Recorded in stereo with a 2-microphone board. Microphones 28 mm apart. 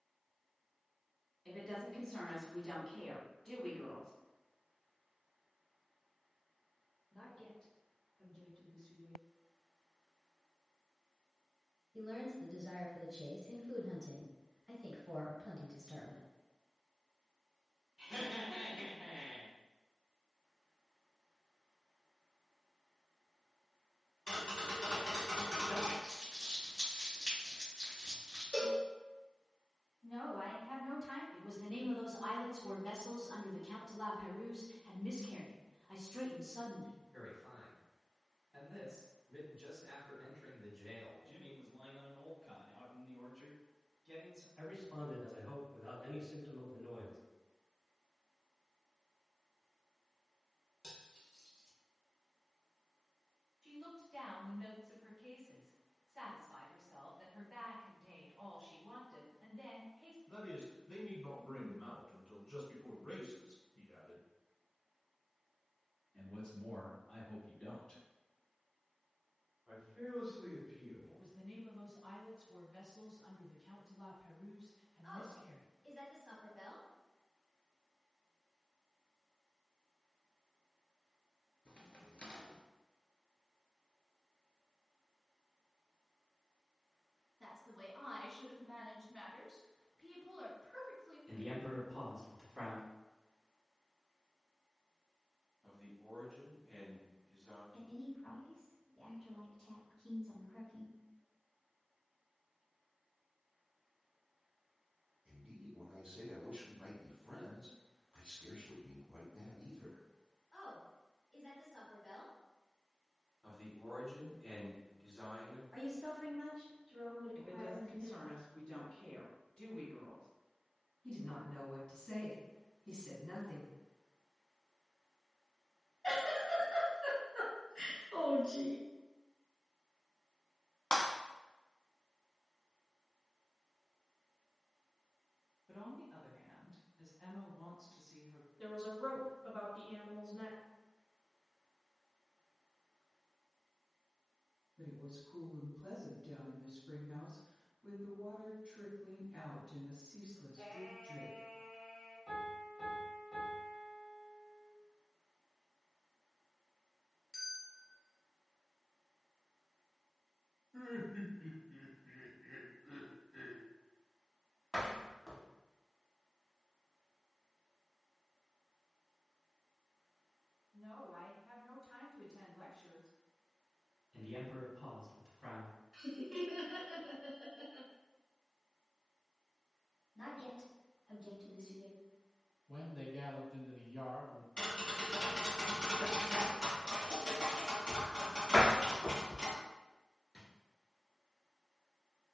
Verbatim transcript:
If it doesn't concern us, we don't care. Do we, girls? Not yet, objected Mister Yu. He learns the desire for the chase in food hunting. I think four are plenty to start with. No, I have no time. It was the name of those islets where vessels under the Count de la Pérouse had miscarried. I straightened suddenly. Very fine. And this, written just after entering the jail. Jimmy was lying on an old cot out in the orchard. Getting some... I responded, as I hoped, without any symptom of annoyance. She looked down the notes of her cases, satisfied herself that her bag contained all she wanted, and then hastily... That is, they need not bring them out until just before races, he added. And what's more, I hope you don't. I fearlessly appeal. It was the name of those islets where vessels under the Count de la Pérouse had oh, miscarried. Is that the supper bell? That's the way I should have managed matters. People are perfectly... And the Emperor paused with a frown. Of the origin and design... And any prize? The afterlife tap kings on cracking. Indeed, when I say I wish we might be friends, I scarcely mean quite that either. Oh, is that the supper bell? Of the origin and design... Are you suffering much? Jerome, if it doesn't concern us, we don't care. Do we, girls? He did not know what to say. He said nothing. Oh, gee. But on the other hand, as Emma wants to see her... There was a rope about the animal's neck. But it was cool and pleasant down in the spring house, with the water trickling out in a ceaseless drip drip. No, I have no time to attend lectures. And the Emperor paused with a frown. Not yet, objected Mister Yu. When they galloped into the yard...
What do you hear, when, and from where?
1.4 s a woman speaking: 5° left (ahead or behind), 1.3 m
7.1 s a woman speaking: 20° left (ahead or behind), 1.6 m
11.9 s a woman speaking: 20° right (ahead or behind), 1.4 m
18.0 s laughter: 20° right (ahead or behind), 1.4 m
24.3 s tapping: 30° left (ahead or behind), 1.5 m
26.0 s crumpling: 25° right (ahead or behind), 1.6 m
28.5 s a cowbell: 35° left (ahead or behind), 1.2 m
30.0 s a woman speaking: 5° left (ahead or behind), 1.3 m
31.3 s a woman speaking: 5° right (ahead or behind), 1.0 m
37.1 s a man speaking: 30° right (ahead or behind), 1.1 m
41.2 s a man speaking: 10° right (ahead or behind), 1.1 m
44.6 s a man speaking: 5° left (ahead or behind), 1.9 m
50.8 s cutlery clinking: centre (ahead or behind), 0.9 m
53.6 s a woman speaking: 20° right (ahead or behind), 1.1 m
60.3 s a man speaking: 40° left (ahead or behind), 1.6 m
66.1 s a man speaking: 30° left (ahead or behind), 1.5 m
69.7 s a man speaking: 20° right (ahead or behind), 1.2 m
71.0 s a woman speaking: 15° left (ahead or behind), 2.0 m
75.0 s a woman speaking: 20° right (ahead or behind), 1.1 m
81.7 s a crack: 55° left (ahead or behind), 0.5 m
87.4 s a woman speaking: 15° left (ahead or behind), 2.0 m
91.3 s a man speaking: 20° right (ahead or behind), 1.1 m
95.6 s a man speaking: 20° left (ahead or behind), 1.0 m
97.7 s a woman speaking: 20° left (ahead or behind), 1.7 m
105.2 s a man speaking: 35° right (ahead or behind), 1.2 m
110.5 s a woman speaking: 25° left (ahead or behind), 1.3 m
113.4 s a man speaking: 15° right (ahead or behind), 1.3 m
115.7 s a woman speaking: 5° right (ahead or behind), 1.1 m
117.3 s a woman speaking: 30° left (ahead or behind), 1.8 m
121.0 s a woman speaking: 35° left (ahead or behind), 1.8 m
126.0 s a giggle: 30° left (ahead or behind), 1.7 m
130.9 s breaking glass: 30° left (ahead or behind), 0.5 m
135.7 s a woman speaking: 5° right (ahead or behind), 1.0 m
138.6 s a woman speaking: 25° left (ahead or behind), 1.7 m
144.8 s a woman speaking: 40° left (ahead or behind), 1.3 m
150.6 s singing: 35° left (ahead or behind), 1.2 m
152.3 s a piano: 25° right (ahead or behind), 1.7 m
157.3 s a bell: centre (ahead or behind), 1.3 m
160.7 s laughter: 20° left (ahead or behind), 1.3 m
164.7 s a door slam: 10° left (ahead or behind), 0.8 m
170.7 s a woman speaking: centre (ahead or behind), 1.3 m
174.1 s a man speaking: 25° right (ahead or behind), 1.8 m
175.9 s laughter: 10° left (ahead or behind), 1.7 m
180.2 s a woman speaking: 30° left (ahead or behind), 1.7 m
182.7 s a man speaking: 15° left (ahead or behind), 2.0 m
184.6 s tapping: 35° left (ahead or behind), 1.5 m
188.5 s a door slam: centre (ahead or behind), 1.0 m
190.3 s a drawer: 15° left (ahead or behind), 0.7 m